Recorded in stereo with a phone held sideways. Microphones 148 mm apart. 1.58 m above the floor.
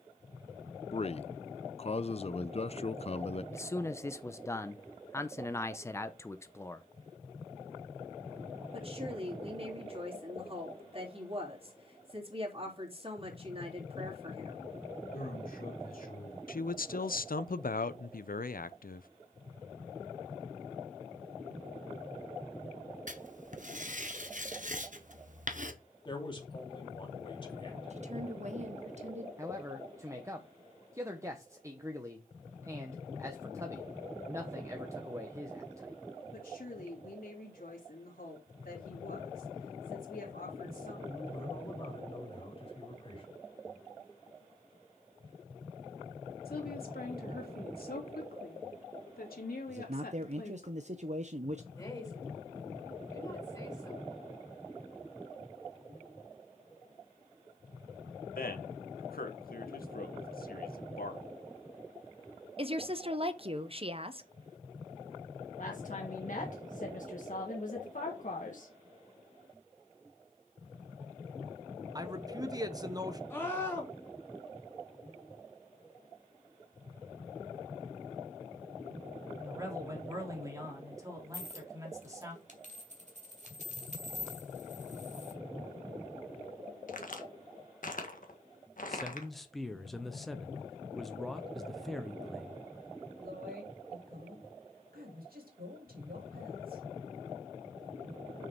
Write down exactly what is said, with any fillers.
three. Causes of industrial combination. As soon as this was done, Hansen and I set out to explore. But surely we may rejoice in the hope that he was, since we have offered so much united prayer for him. She would still stump about and be very active. There was only one way to end. She turned away and pretended. However, to make up, the other guests ate greedily, and, as for Tubby, nothing ever took away his appetite. But surely we may rejoice in the hope that he was, since we have offered so much. We learn all about it, no doubt, if you were patient. Sylvia sprang to her feet so quickly that she nearly upset. Is it not their interest in the situation in which they... Do not say so. Then, Kurt cleared his throat with a series of barks. Is your sister like you? She asked. Last time we met, said Mister Salvin, was at Farquhar's. I repudiate the notion. Ah! The revel went whirlingly on until at length there commenced the sound. Seven spears, and the seventh was wrought as the fairy played. Lloyd, I was just going to your house.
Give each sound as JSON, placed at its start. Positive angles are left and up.
{"t": 0.9, "sound": "a man speaking", "side_deg": 45, "distance_m": 0.5}
{"t": 3.5, "sound": "a man speaking", "side_deg": 20, "distance_m": 0.6}
{"t": 8.7, "sound": "a woman speaking", "side_deg": -40, "distance_m": 3.0}
{"t": 15.1, "sound": "a man speaking", "side_deg": 75, "distance_m": 3.0}
{"t": 16.5, "sound": "a man speaking", "side_deg": 75, "distance_m": 0.6}
{"t": 23.1, "sound": "writing", "side_deg": -60, "distance_m": 1.0}
{"t": 26.1, "sound": "a man speaking", "side_deg": 30, "distance_m": 3.0}
{"t": 27.9, "sound": "a woman speaking", "side_deg": -50, "distance_m": 1.8}
{"t": 29.4, "sound": "a man speaking", "side_deg": -20, "distance_m": 0.9}
{"t": 36.3, "sound": "a woman speaking", "side_deg": 75, "distance_m": 3.0}
{"t": 41.0, "sound": "a man speaking", "side_deg": 35, "distance_m": 3.5}
{"t": 46.5, "sound": "a woman speaking", "side_deg": 80, "distance_m": 2.5}
{"t": 49.7, "sound": "a man speaking", "side_deg": -50, "distance_m": 0.6}
{"t": 51.7, "sound": "a woman speaking", "side_deg": 20, "distance_m": 4.5}
{"t": 58.4, "sound": "a man speaking", "side_deg": 80, "distance_m": 1.5}
{"t": 62.6, "sound": "a woman speaking", "side_deg": -40, "distance_m": 0.8}
{"t": 65.6, "sound": "a woman speaking", "side_deg": 60, "distance_m": 1.7}
{"t": 72.0, "sound": "a man speaking", "side_deg": -25, "distance_m": 0.9}
{"t": 73.3, "sound": "a scream", "side_deg": 15, "distance_m": 4.0}
{"t": 79.4, "sound": "a man speaking", "side_deg": -20, "distance_m": 3.0}
{"t": 81.3, "sound": "a dropped coin", "side_deg": -55, "distance_m": 2.0}
{"t": 86.9, "sound": "a crack", "side_deg": 65, "distance_m": 1.5}
{"t": 88.9, "sound": "a man speaking", "side_deg": 0, "distance_m": 0.9}
{"t": 93.2, "sound": "a woman speaking", "side_deg": -80, "distance_m": 3.5}